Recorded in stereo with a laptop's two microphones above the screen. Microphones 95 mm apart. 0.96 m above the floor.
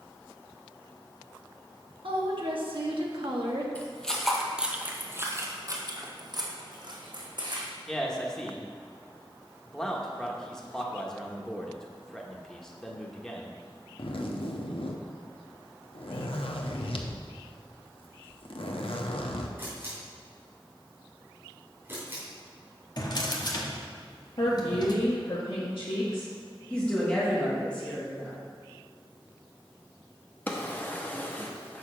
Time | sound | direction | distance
2.0 | a woman speaking | 65° right (ahead or behind) | 1.2 m
3.8 | footsteps | 15° left (ahead or behind) | 1.1 m
7.9 | a man speaking | 10° left (ahead or behind) | 1.2 m
14.0 | a zipper | 75° left (ahead or behind) | 0.7 m
19.6 | a camera shutter | 25° right (ahead or behind) | 3 m
23.0 | a drawer | 45° left (ahead or behind) | 0.8 m
24.4 | a woman speaking | 60° left (ahead or behind) | 1.2 m
26.7 | a woman speaking | 10° left (ahead or behind) | 1.4 m
30.5 | a drawer | 20° left (ahead or behind) | 0.7 m